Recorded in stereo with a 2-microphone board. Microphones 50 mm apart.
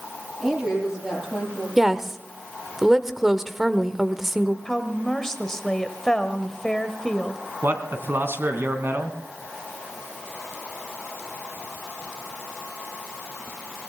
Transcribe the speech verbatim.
Andrea was about twenty-four. Yes. The lips closed firmly over the single. How mercilessly it fell on the fair field. What, the philosopher of Europe medal?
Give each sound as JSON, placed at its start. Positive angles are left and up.
{"t": 0.4, "sound": "a woman speaking", "side_deg": -20, "distance_m": 10.0}
{"t": 1.8, "sound": "a woman speaking", "side_deg": -10, "distance_m": 1.1}
{"t": 4.7, "sound": "a woman speaking", "side_deg": 10, "distance_m": 1.4}
{"t": 7.6, "sound": "a man speaking", "side_deg": -45, "distance_m": 3.0}